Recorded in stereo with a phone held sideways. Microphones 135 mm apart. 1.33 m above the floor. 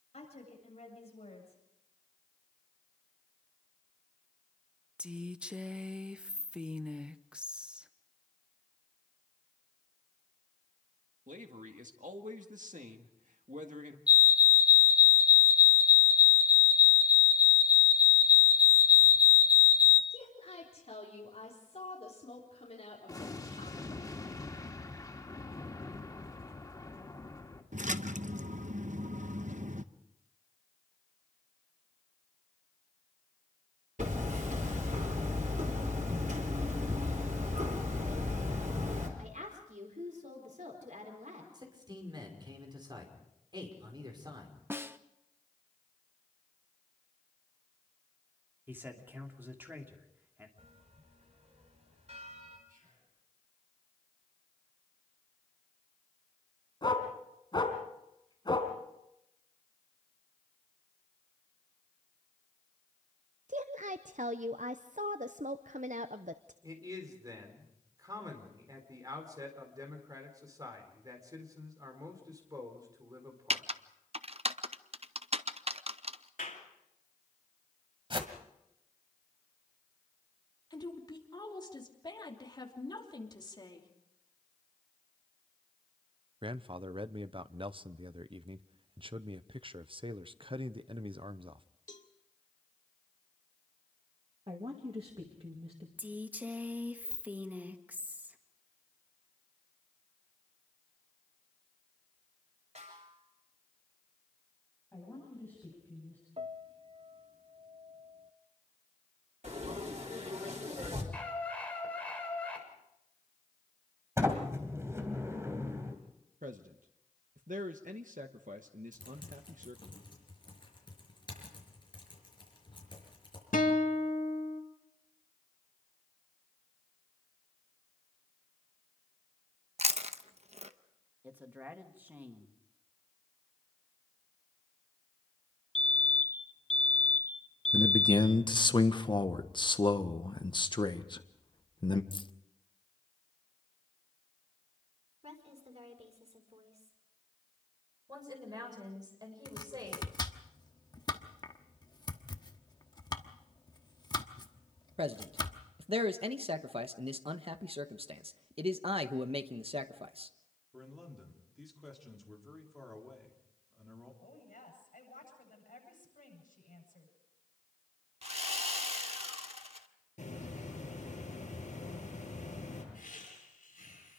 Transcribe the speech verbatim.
I took it and read these words. D J Phoenix. Slavery is always the same, whether in... Didn't I tell you I saw the smoke coming out of the soap to Adam Ladd? Sixteen men came into sight, eight on either side. He said the Count was a traitor, and... Didn't I tell you I saw the smoke coming out of the... T it is, then, commonly at the outset of democratic society that citizens are most disposed to live apart. And it would be almost as bad to have nothing to say. Grandfather read me about Nelson the other evening and showed me a picture of sailors cutting the enemy's arms off. I want you to speak to Mister D J Phoenix. I want you to speak to Mister President, if there is any sacrifice in this unhappy circumstance, it's a dratted shame. Then it began to swing forward, slow and straight, and then... Breath is the very basis of voice. Once in the mountains, and he was safe. President, if there is any sacrifice in this unhappy circumstance, it is I who am making the sacrifice. For in London, these questions were very far away. On her own... Oh yes, I watch for them every spring, she answered.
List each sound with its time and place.
0.1 s a woman speaking: 50° left (ahead or behind), 8 m
5.0 s a woman speaking: 5° right (ahead or behind), 0.7 m
11.3 s a man speaking: 70° right (ahead or behind), 1.9 m
14.1 s a fire alarm: 10° right (ahead or behind), 1.2 m
20.1 s a woman speaking: 55° left (ahead or behind), 4 m
23.1 s an explosion: 30° left (ahead or behind), 1.9 m
27.7 s a splash: 70° right (ahead or behind), 0.8 m
34.0 s hammering: 75° right (ahead or behind), 4 m
39.2 s a woman speaking: 70° right (ahead or behind), 4 m
41.5 s a man speaking: 35° right (ahead or behind), 5 m
44.7 s a snare drum: 15° right (ahead or behind), 0.8 m
48.7 s a man speaking: 15° right (ahead or behind), 3 m
50.6 s a bell: 55° right (ahead or behind), 5 m
52.7 s whispering: 90° right, 10 m
56.8 s a dog barking: 35° left (ahead or behind), 3 m
63.5 s a woman speaking: 70° right (ahead or behind), 0.6 m
66.6 s a man speaking: 25° right (ahead or behind), 4.5 m
73.5 s typing on a keyboard: 50° right (ahead or behind), 0.7 m
76.4 s a clap: 80° left, 3 m
78.1 s a whoosh: 40° right (ahead or behind), 2.0 m
80.7 s a woman speaking: 30° left (ahead or behind), 3 m
86.4 s a man speaking: 40° right (ahead or behind), 0.7 m
91.9 s a cowbell: 65° left (ahead or behind), 1.7 m
94.5 s a man speaking: 45° right (ahead or behind), 2 m
96.0 s a woman speaking: 10° right (ahead or behind), 1.8 m
102.8 s a snare drum: 60° right (ahead or behind), 8 m
104.9 s a man speaking: 15° left (ahead or behind), 9 m
106.4 s a piano: 45° right (ahead or behind), 0.8 m
109.4 s frying: 55° right (ahead or behind), 3.5 m
111.1 s a scream: 10° left (ahead or behind), 7 m
114.2 s a sliding door: 20° right (ahead or behind), 3 m
116.4 s a man speaking: 75° right (ahead or behind), 1.0 m
118.9 s typing on a keyboard: 35° left (ahead or behind), 5.5 m
123.5 s a guitar: 85° left, 1.9 m
129.8 s chewing: 55° right (ahead or behind), 0.8 m
131.2 s a man speaking: 15° right (ahead or behind), 1.8 m
135.8 s a fire alarm: 50° left (ahead or behind), 2 m
137.7 s a man speaking: 35° left (ahead or behind), 1.2 m
142.1 s keys jangling: 40° left (ahead or behind), 0.5 m
145.2 s a woman speaking: 50° right (ahead or behind), 5 m
148.1 s a woman speaking: 30° right (ahead or behind), 6.5 m
149.4 s chopping: 30° left (ahead or behind), 1.1 m
155.0 s a man speaking: 45° right (ahead or behind), 1.1 m
160.7 s a man speaking: centre (ahead or behind), 4 m
164.2 s a woman speaking: 80° left, 9 m
168.2 s sawing: 50° right (ahead or behind), 1.4 m
170.2 s a hiss: 60° left (ahead or behind), 9 m
172.9 s laughter: 90° left, 6.5 m